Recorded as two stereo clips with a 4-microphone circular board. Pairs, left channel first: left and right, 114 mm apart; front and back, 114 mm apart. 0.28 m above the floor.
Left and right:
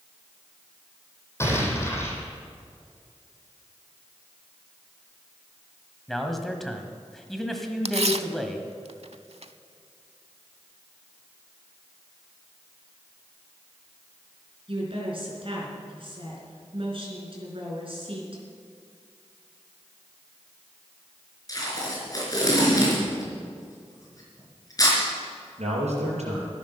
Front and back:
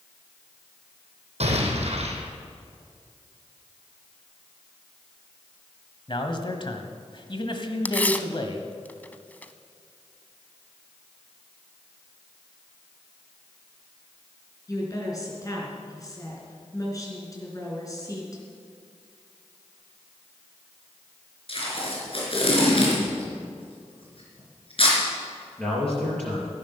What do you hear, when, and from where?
1.4 s an explosion: 155° left, 3.5 m
6.1 s a man speaking: straight ahead, 1.4 m
7.8 s tearing paper: 75° right, 0.6 m
14.7 s a woman speaking: 55° right, 4 m
21.5 s tape being pulled: 35° left, 4 m
25.6 s a man speaking: 80° right, 4.5 m